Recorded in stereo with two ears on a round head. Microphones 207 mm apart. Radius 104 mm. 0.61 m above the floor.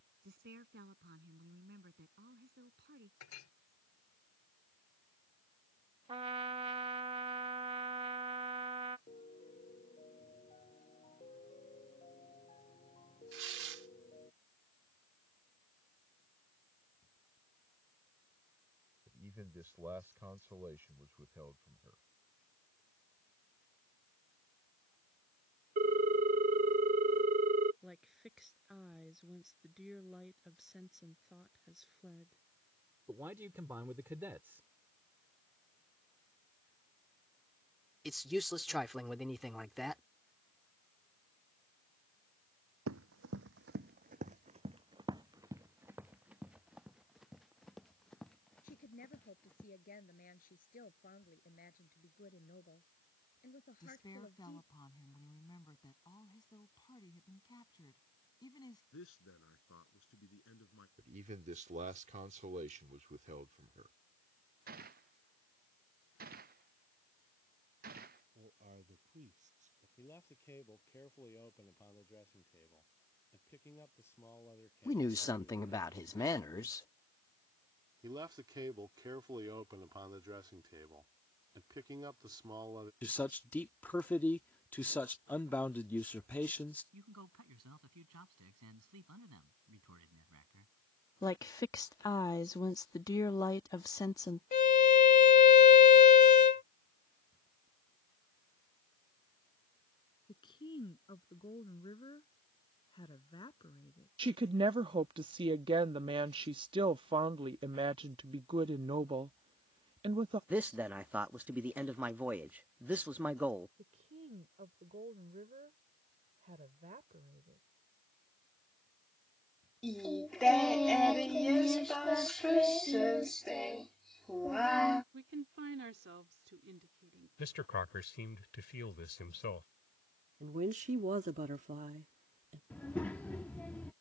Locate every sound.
0.2 s a woman speaking: 50° right (ahead or behind)
3.2 s a clink: 75° left (ahead or behind)
6.1 s a trumpet: 25° right (ahead or behind)
9.1 s a piano: 30° left (ahead or behind)
13.3 s tearing paper: 55° right (ahead or behind)
19.1 s a man speaking: 10° right (ahead or behind)
25.8 s a ringtone: 35° right (ahead or behind)
27.8 s a woman speaking: centre (ahead or behind)
33.1 s a man speaking: 10° right (ahead or behind)
38.0 s a man speaking: centre (ahead or behind)
42.9 s running footsteps: 65° right (ahead or behind); by 49.6 s 5° left (ahead or behind)
48.6 s a woman speaking: 35° left (ahead or behind)
53.8 s a woman speaking: 20° left (ahead or behind)
58.9 s a man speaking: 60° left (ahead or behind)
61.0 s a man speaking: 30° right (ahead or behind)
64.7 s a gunshot: 45° right (ahead or behind)
68.3 s a man speaking: 30° right (ahead or behind)
70.0 s a man speaking: 10° left (ahead or behind)
74.8 s a woman speaking: 15° left (ahead or behind)
78.0 s a man speaking: 20° right (ahead or behind)
83.0 s a man speaking: 10° left (ahead or behind)
86.9 s a man speaking: 75° right (ahead or behind)
91.2 s a woman speaking: 15° left (ahead or behind)
94.5 s a violin: 35° left (ahead or behind)
100.3 s a woman speaking: 20° left (ahead or behind)
104.2 s a woman speaking: 20° right (ahead or behind)
110.5 s a man speaking: 5° right (ahead or behind)
113.8 s a woman speaking: 35° right (ahead or behind)
119.8 s singing: centre (ahead or behind)
125.1 s a woman speaking: 50° right (ahead or behind)
127.4 s a man speaking: 50° left (ahead or behind)
130.4 s a woman speaking: 35° right (ahead or behind)
132.7 s a child speaking: 5° left (ahead or behind)